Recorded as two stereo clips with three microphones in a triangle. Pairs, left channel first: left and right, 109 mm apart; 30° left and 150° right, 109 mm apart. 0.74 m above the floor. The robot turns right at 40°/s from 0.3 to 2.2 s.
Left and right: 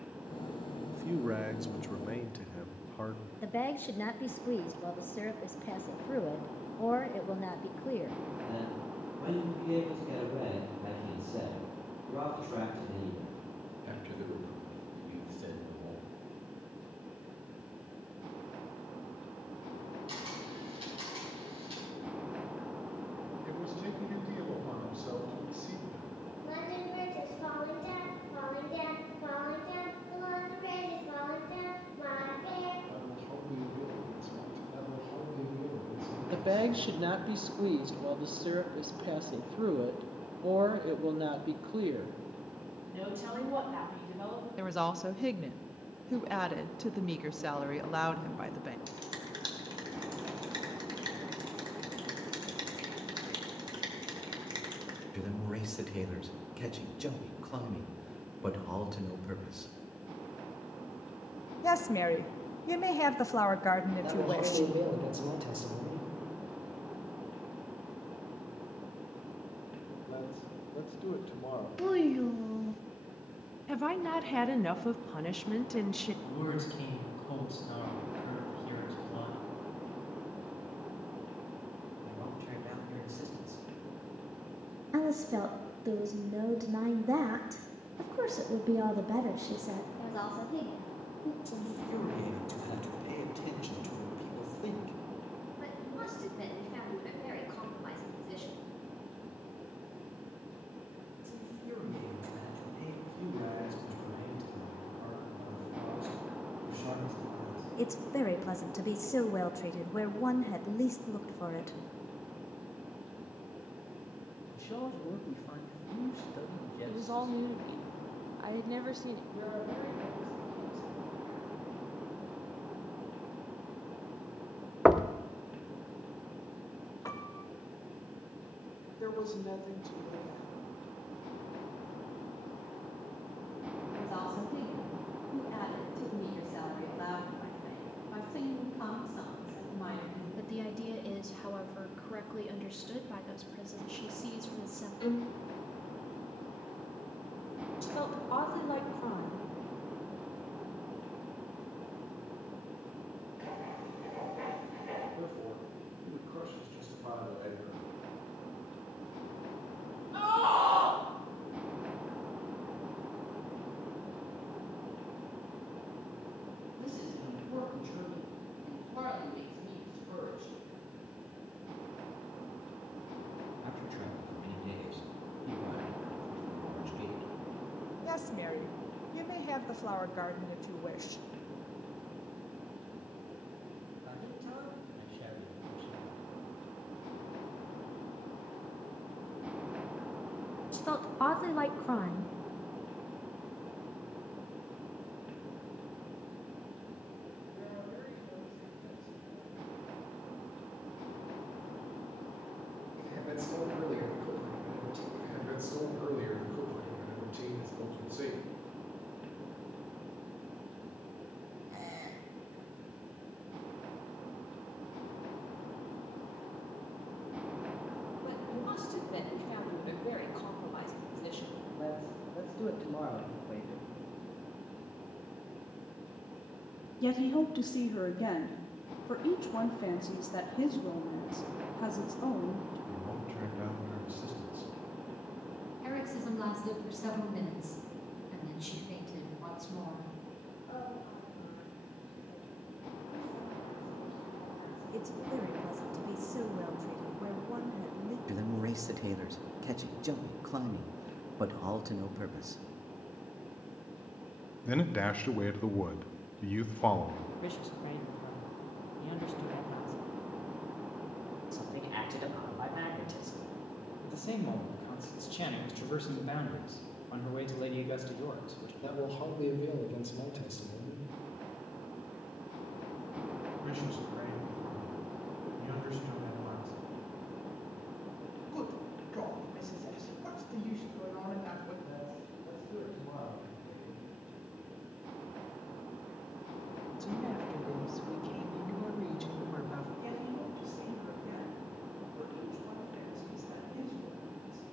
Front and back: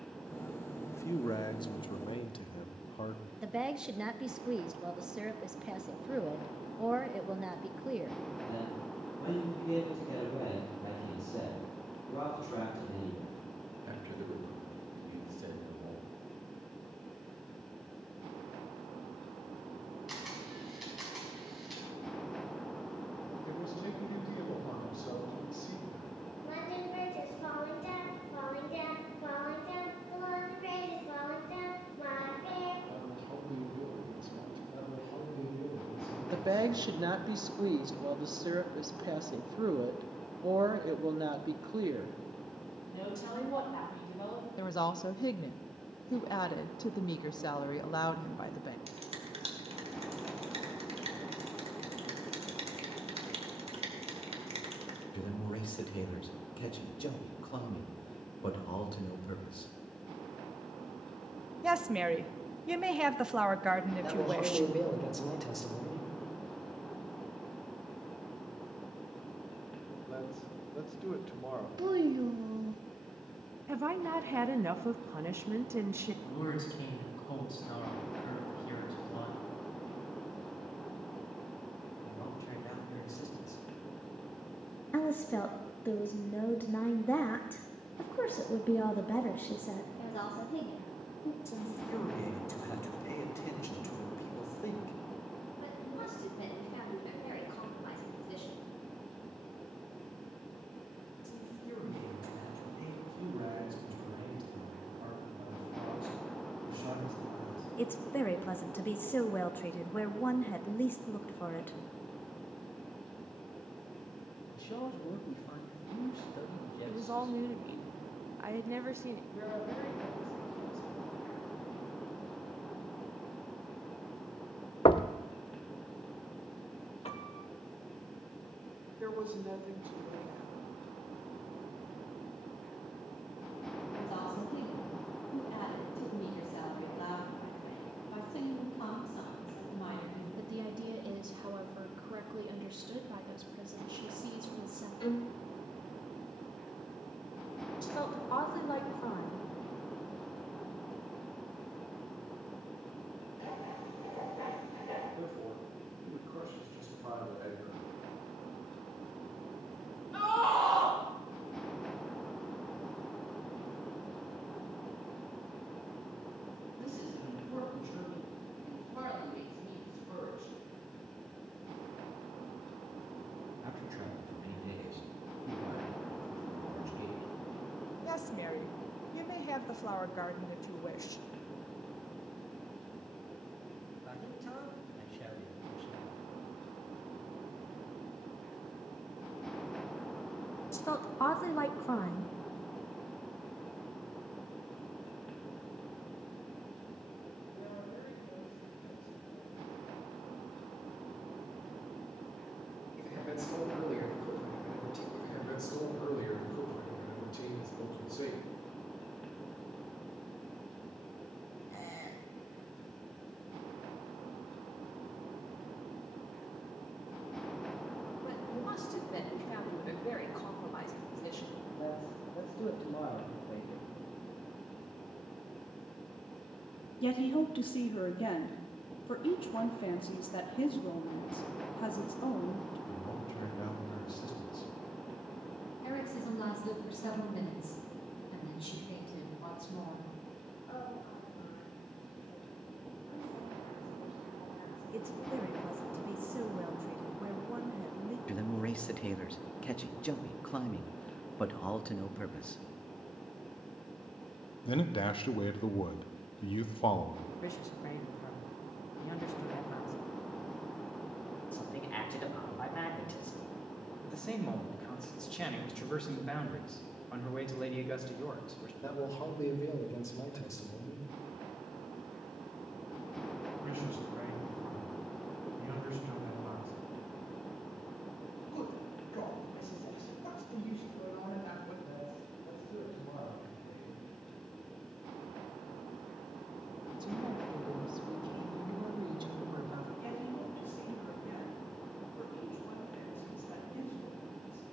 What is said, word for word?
The few rags which remained to him hardened. The bag should not be squeezed while the syrup is passing through it, or it will not be clear. And when you begin to get a rag, as it is said, you're off track to leave it. After the reproof, we said no more. It was taking a deal upon himself to receive them. London Bridge is falling down, falling down, falling down. The London Bridge is falling down, my bear. The bag should not be squeezed while the syrup is passing through it, or it will not be clear. No telling what after you develop. There was also Hignan, who added to the meager salary allowed him by the bank. To them raced the tailors, catching, jumping, climbing, but all to no purpose. Yes, Mary, you may have the flower garden if that you wish. That will avail against my testimony. Let's, let's do it tomorrow. Have I not had enough of punishment and shit? Words came in cold snarl and curved Kira's blood. You won't track down your insistence. Alice felt there was no denying that. Of course it would be all the better, she said. There was also Hignan. It's infuriating to have to pay attention to what people think. But you must admit we found you in a very compromising position. It's infuriating to have to pay a few rags which remained to him hardened by the frost or sharpened eyes. It's very pleasant to be so well treated where one had least looked for it. Michelle's work we find few studied jests. It was all new to me. I had never seen it. There are very things I can't say. There was nothing to look at. There was also Hignan, who added to the meager salary allowed him by the bank by singing with common songs like the minor do. But the idea is, however, correctly understood by those present, she sees from the center. It felt oddly like crime. Therefore, he would crush his justifiable anger. This is an important journey, and quarreling makes me discouraged. After traveling for many days, he arrived at length before a large gate. Yes, Mary, you may have the flower garden if you wish. Back in time? I shouted, rushing out. It felt oddly like crime. There are very things that can't sleep well at night. If it had been stoned earlier, the cook might have been able to. If it had been stoned earlier, the cook might have been able to obtain his bulging sake. But you must admit we found you in a very compromising position. Let's let's do it tomorrow, Quaker. Yet he hoped to see her again, for each one fancies that his romance has its own. He won't turn down her insistence. Paroxysm lasted for several minutes, and then she fainted once more. Oh, it's very pleasant to be so well treated where one had leaped. To them raced the tailors, catching, jumping, climbing, but all to no purpose. Then it dashed away to the wood, the youth following. Vicious prayed with her. He understood at last. Something acted upon by magnetism. At the same moment, Constance Channing was traversing the boundaries, on her way to Lady Augusta York's, which that will hardly avail against my testimony. Vicious prayed with her. He understood at last. Good God, Missus Essy, what's the use of going on in that way? Let's, let's do it tomorrow, Lady. Soon afterwards, we came into a region where about... Yet he hoped to see her again, for each one fancies that his romance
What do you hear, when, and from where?
0.9 s a man speaking: 35° right, 0.7 m; by 3.3 s 15° left, 0.7 m
3.4 s a woman speaking: 135° left, 0.6 m
8.4 s a man speaking: 25° right, 6 m
13.8 s a man speaking: 100° right, 3.5 m
20.1 s a camera shutter: 65° right, 4.5 m
23.4 s a man speaking: 15° right, 4 m
26.4 s singing: 40° left, 4.5 m
32.9 s a man speaking: 110° right, 4 m
34.7 s a man speaking: 5° left, 3.5 m
36.3 s a woman speaking: 110° right, 0.9 m
42.9 s a woman speaking: 20° right, 6.5 m
44.6 s a woman speaking: 5° right, 0.6 m
48.9 s a finger snap: 135° right, 1.8 m
55.1 s a man speaking: 5° right, 1.9 m
61.6 s a woman speaking: 130° left, 0.6 m
64.0 s a man speaking: 60° right, 2.5 m
70.1 s a man speaking: 115° left, 1.3 m
71.8 s a child speaking: straight behind, 0.6 m
73.7 s a woman speaking: 175° left, 0.6 m
76.2 s a man speaking: 70° left, 4 m
82.0 s a man speaking: 30° right, 4 m
84.9 s a woman speaking: 40° right, 0.9 m
90.0 s a woman speaking: 40° left, 1.4 m
91.5 s a man speaking: 90° left, 2.0 m
95.6 s a woman speaking: 5° left, 6.5 m
101.2 s a man speaking: 20° right, 8 m
103.0 s a man speaking: 115° right, 6 m
107.8 s a woman speaking: 75° left, 0.9 m
114.5 s a man speaking: 45° left, 1.1 m
116.9 s a woman speaking: 100° right, 0.6 m
119.3 s a woman speaking: 55° right, 8 m
124.8 s knocking: 5° right, 0.5 m
127.0 s a piano: 35° left, 1.0 m
129.0 s a woman speaking: 135° left, 1.8 m
133.9 s a woman speaking: 30° left, 1.9 m
140.4 s a woman speaking: 175° left, 1.2 m
145.0 s a violin: 60° left, 0.9 m
147.8 s a woman speaking: 70° left, 2 m
153.4 s writing: 15° right, 7 m
155.2 s a man speaking: 85° right, 5.5 m
160.1 s a scream: 55° right, 3.5 m
166.8 s a woman speaking: 65° right, 6.5 m
173.6 s a man speaking: 90° right, 4.5 m
178.0 s a woman speaking: 60° left, 0.7 m
184.1 s a man speaking: 60° right, 3 m
190.7 s a woman speaking: 35° left, 0.8 m
197.5 s a woman speaking: 5° left, 8.5 m
203.0 s a man speaking: 65° right, 7 m
205.1 s a man speaking: 20° right, 7.5 m
211.7 s a squeak: 35° right, 1.7 m
218.2 s a woman speaking: 80° left, 2.5 m
221.8 s a man speaking: 20° left, 1.4 m
227.0 s a woman speaking: 50° left, 1.0 m
232.9 s a man speaking: 15° right, 3 m
235.8 s a woman speaking: straight ahead, 6.5 m
240.7 s a woman speaking: 70° left, 4 m
244.9 s a woman speaking: 105° right, 1.1 m
248.3 s a man speaking: 45° right, 0.8 m
254.7 s a man speaking: 15° left, 0.8 m
257.4 s a man speaking: 85° left, 1.5 m
261.5 s a man speaking: 45° right, 3 m
264.0 s a man speaking: 110° left, 1.5 m
268.8 s a man speaking: 85° left, 2.5 m
273.6 s a man speaking: 80° right, 6 m
278.5 s a woman speaking: 5° left, 4.5 m
281.8 s a man speaking: 35° left, 5.5 m
287.0 s a woman speaking: 175° left, 1.9 m
290.0 s a woman speaking: 40° right, 7.5 m